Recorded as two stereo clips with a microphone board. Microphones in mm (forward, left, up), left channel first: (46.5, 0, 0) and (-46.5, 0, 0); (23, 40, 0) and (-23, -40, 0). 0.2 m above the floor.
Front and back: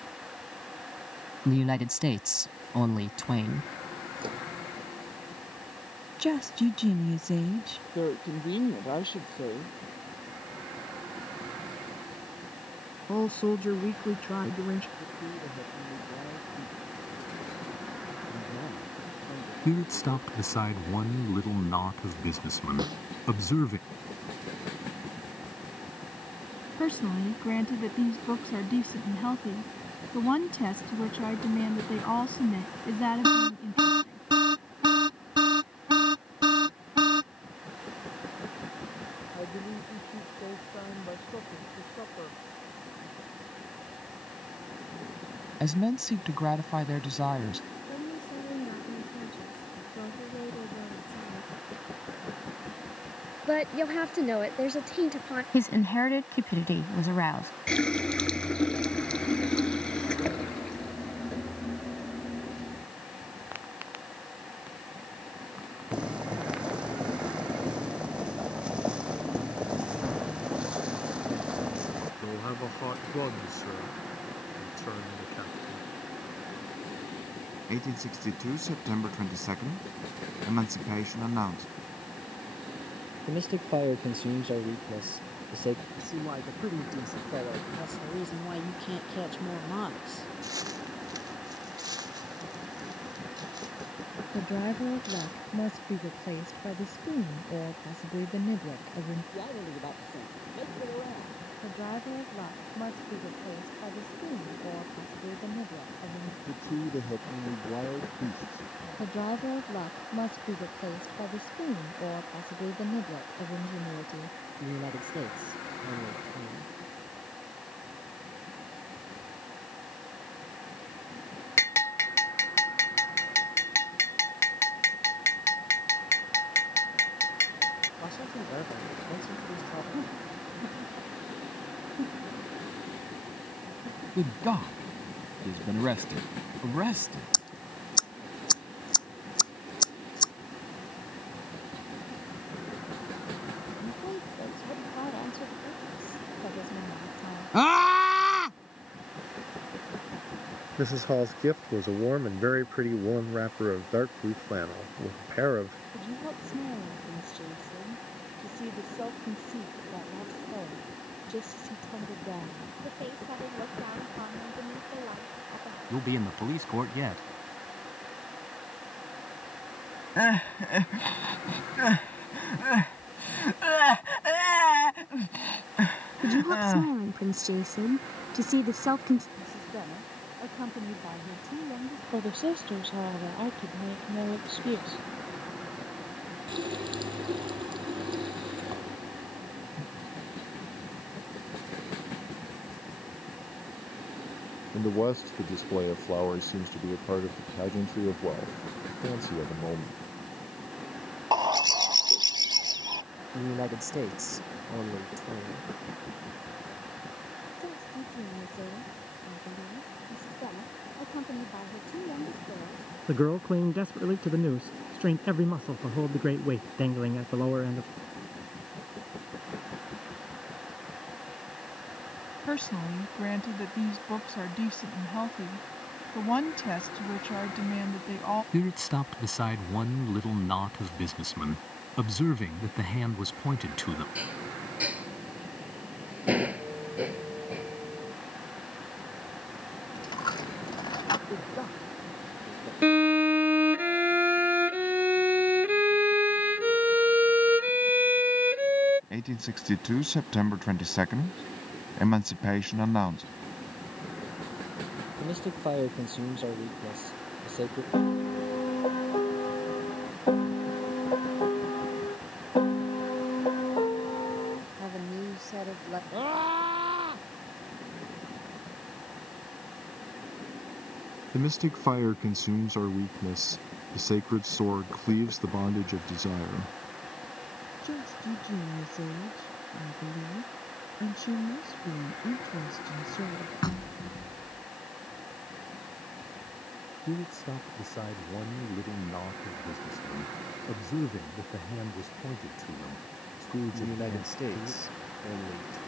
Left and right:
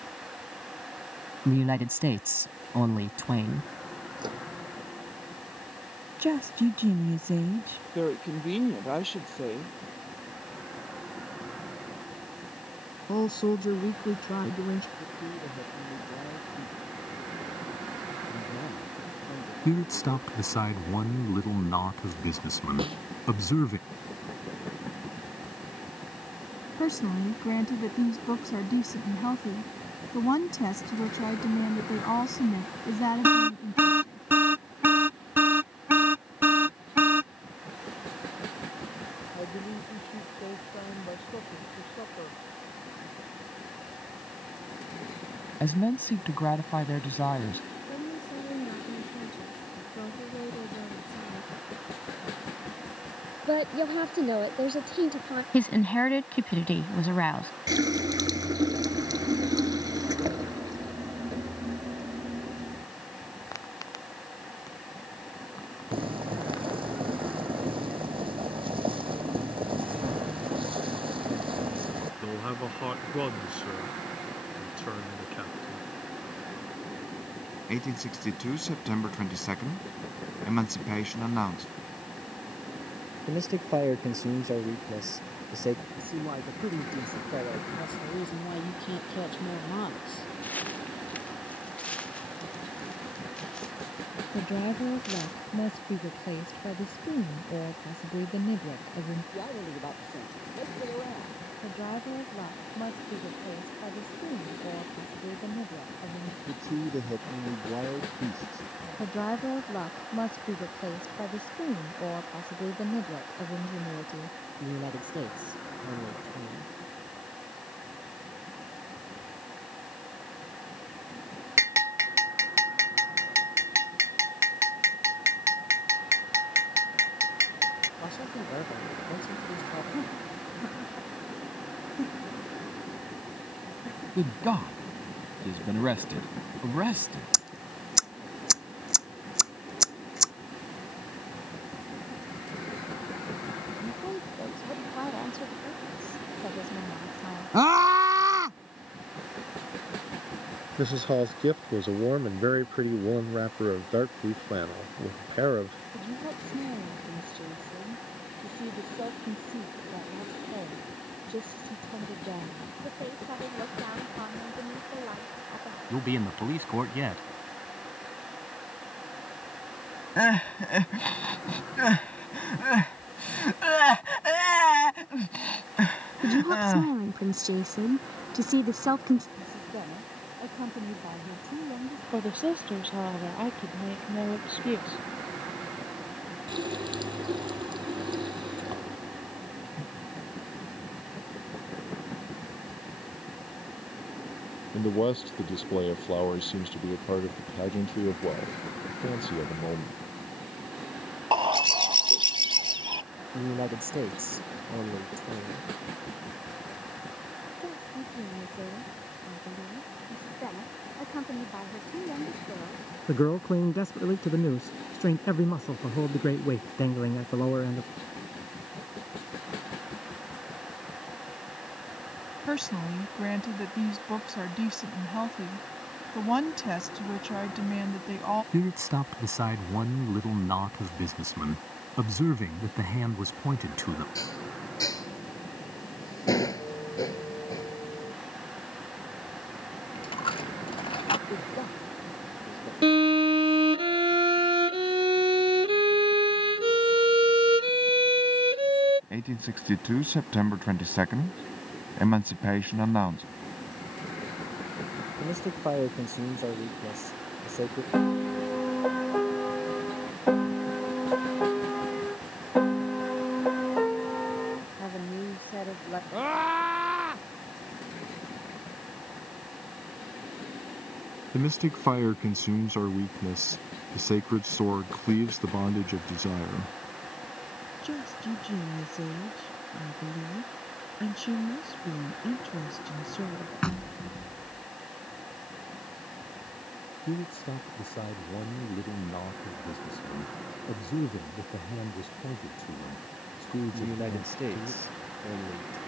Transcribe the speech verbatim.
In the United States, only Twain. Just Eugenia's age. Very convenient, I should say. All Soldier Weekly tried to inch the key to Heavenly Drive. Here it stopped beside one little knot of businessmen, observing. Personally, granted that these books are decent and healthy, the one test to which I demand that they all submit is that of being interesting. I believe we should save time by stopping for supper. As men seek to gratify their desires, but you'll have to know it. There's a taint of fun. His inherited cupidity was aroused. You'll have a hot run, sir, returned the captain. eighteen sixty-two, September twenty-second. Emancipation announced. Domestic fire concerns are weakless. The sake you seem like a pretty decent fellow. That's the reason why you can't catch more mice. The driver of luck must be replaced by the spoon, or possibly the niblet, as in... Yeah, I think about the same. Let's get around. The driver of luck must be replaced by the spoon, or possibly the niblet, as in... The key to helping wild beasts. The driver of luck must be replaced by the spoon, or possibly the niblet of ingenuity. In the United States, only Twain. Also from Irving, once introduced topic. Good God! He's been arrested. Arrested! Ah! Missus Hall's gift was a warm and very pretty woolen wrapper of dark blue flannel with a pair of... Could you help smiling for Mister Easton? You see, the self-conceit of that last fellow, just as he tumbled down. The face having looked down upon him beneath the light at the... You'll be in the police court yet. Could you help smiling, Prince Jason, to see the self-conceit... Missus Bennet, accompanied by her two youngest brother sisters, however, I could make no excuse. In the West, the display of flowers seems to be a part of the pageantry of wealth, the fancy of the moment. In the United States, only Twain. Accompanied by her two youngest girls. The girl, clinging desperately to the noose, strained every muscle to hold the great weight dangling at the lower end of... Personally, granted that these books are decent and healthy, the one test to which I demand that they all... Here it stopped beside one little knot of businessmen, observing that the hand was pointed to them. eighteen sixty-two, September twenty-second. Emancipation announced. Domestic fire consumes our weakness. The sacred... Have a new set of... Le ah! The mystic fire consumes our weakness. The sacred sword cleaves the bondage of desire. Just Eugenia's age, I believe, and she must be an interesting soul. Here it stopped beside one little knot of businessmen, observing that the hand was pointed to them. Scrooge in the United States, only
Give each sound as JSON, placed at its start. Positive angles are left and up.
{"t": 1.4, "sound": "a man speaking", "azimuth_deg": -110}
{"t": 4.2, "sound": "a microwave", "azimuth_deg": -155}
{"t": 6.2, "sound": "a woman speaking", "azimuth_deg": -100}
{"t": 8.0, "sound": "a woman speaking", "azimuth_deg": -30}
{"t": 13.1, "sound": "a man speaking", "azimuth_deg": 70}
{"t": 15.0, "sound": "a man speaking", "azimuth_deg": 35}
{"t": 19.6, "sound": "a man speaking", "azimuth_deg": 35}
{"t": 22.8, "sound": "a snare drum", "azimuth_deg": -140}
{"t": 26.8, "sound": "a woman speaking", "azimuth_deg": 65}
{"t": 33.2, "sound": "an alarm", "azimuth_deg": 175}
{"t": 39.4, "sound": "a woman speaking", "azimuth_deg": 45}
{"t": 45.6, "sound": "a woman speaking", "azimuth_deg": 100}
{"t": 47.9, "sound": "a woman speaking", "azimuth_deg": 25}
{"t": 53.5, "sound": "a woman speaking", "azimuth_deg": -100}
{"t": 55.5, "sound": "a woman speaking", "azimuth_deg": 5}
{"t": 57.7, "sound": "a running tap", "azimuth_deg": -80}
{"t": 63.5, "sound": "footsteps", "azimuth_deg": 115}
{"t": 65.9, "sound": "boiling", "azimuth_deg": -100}
{"t": 72.2, "sound": "a man speaking", "azimuth_deg": -45}
{"t": 77.7, "sound": "a man speaking", "azimuth_deg": 155}
{"t": 83.3, "sound": "a man speaking", "azimuth_deg": -170}
{"t": 86.0, "sound": "a man speaking", "azimuth_deg": -140}
{"t": 87.8, "sound": "a woman speaking", "azimuth_deg": 90}
{"t": 90.4, "sound": "footsteps", "azimuth_deg": 130}
{"t": 94.3, "sound": "a woman speaking", "azimuth_deg": 55}
{"t": 99.3, "sound": "a man speaking", "azimuth_deg": 10}
{"t": 101.6, "sound": "a woman speaking", "azimuth_deg": 35}
{"t": 106.5, "sound": "a man speaking", "azimuth_deg": -65}
{"t": 109.0, "sound": "a woman speaking", "azimuth_deg": -15}
{"t": 114.6, "sound": "a man speaking", "azimuth_deg": -150}
{"t": 121.6, "sound": "a bell", "azimuth_deg": -60}
{"t": 128.0, "sound": "a man speaking", "azimuth_deg": 35}
{"t": 129.9, "sound": "laughter", "azimuth_deg": 155}
{"t": 134.2, "sound": "a man speaking", "azimuth_deg": -155}
{"t": 137.3, "sound": "ticking", "azimuth_deg": -35}
{"t": 143.8, "sound": "a woman speaking", "azimuth_deg": -20}
{"t": 147.5, "sound": "a scream", "azimuth_deg": -95}
{"t": 150.8, "sound": "a man speaking", "azimuth_deg": -130}
{"t": 155.9, "sound": "a woman speaking", "azimuth_deg": -95}
{"t": 162.8, "sound": "a woman speaking", "azimuth_deg": -160}
{"t": 165.9, "sound": "a man speaking", "azimuth_deg": -170}
{"t": 170.2, "sound": "crying", "azimuth_deg": 20}
{"t": 176.2, "sound": "a woman speaking", "azimuth_deg": -145}
{"t": 179.4, "sound": "a woman speaking", "azimuth_deg": -130}
{"t": 182.1, "sound": "a woman speaking", "azimuth_deg": 165}
{"t": 186.5, "sound": "a running tap", "azimuth_deg": -150}
{"t": 189.7, "sound": "a whoosh", "azimuth_deg": 140}
{"t": 194.7, "sound": "a man speaking", "azimuth_deg": 55}
{"t": 201.3, "sound": "a bird", "azimuth_deg": -140}
{"t": 203.3, "sound": "a man speaking", "azimuth_deg": -125}
{"t": 207.6, "sound": "a woman speaking", "azimuth_deg": -45}
{"t": 210.1, "sound": "a woman speaking", "azimuth_deg": -15}
{"t": 213.1, "sound": "a man speaking", "azimuth_deg": 110}
{"t": 222.4, "sound": "a woman speaking", "azimuth_deg": -50}
{"t": 228.5, "sound": "a man speaking", "azimuth_deg": -85}
{"t": 234.2, "sound": "dishes clattering", "azimuth_deg": 110}
{"t": 239.9, "sound": "a dropped coin", "azimuth_deg": 40}
{"t": 241.3, "sound": "a man speaking", "azimuth_deg": 70}
{"t": 242.8, "sound": "a violin", "azimuth_deg": -110}
{"t": 249.1, "sound": "a man speaking", "azimuth_deg": -110}
{"t": 255.2, "sound": "a man speaking", "azimuth_deg": 180}
{"t": 257.9, "sound": "a piano", "azimuth_deg": -25}
{"t": 264.8, "sound": "a woman speaking", "azimuth_deg": 130}
{"t": 266.1, "sound": "a scream", "azimuth_deg": 160}
{"t": 271.3, "sound": "a man speaking", "azimuth_deg": -160}
{"t": 277.8, "sound": "a woman speaking", "azimuth_deg": -35}
{"t": 283.6, "sound": "knocking", "azimuth_deg": -15}
{"t": 287.1, "sound": "a man speaking", "azimuth_deg": 55}
{"t": 293.7, "sound": "a man speaking", "azimuth_deg": -55}